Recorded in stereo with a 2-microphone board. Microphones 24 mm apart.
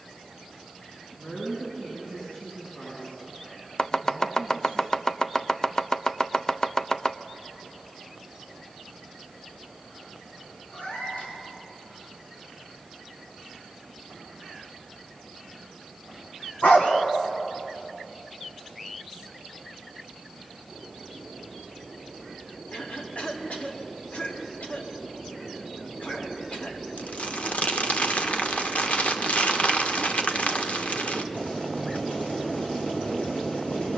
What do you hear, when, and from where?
1.1 s a woman speaking: 55° left (ahead or behind), 8 m
3.8 s chopping: 30° left (ahead or behind), 0.5 m
10.7 s a cat meowing: 80° left, 6 m
16.6 s a dog barking: 80° left, 3 m
22.7 s a cough: 85° left, 2.5 m
27.0 s crumpling: 75° left (ahead or behind), 1.2 m
31.3 s boiling: 60° left (ahead or behind), 3.5 m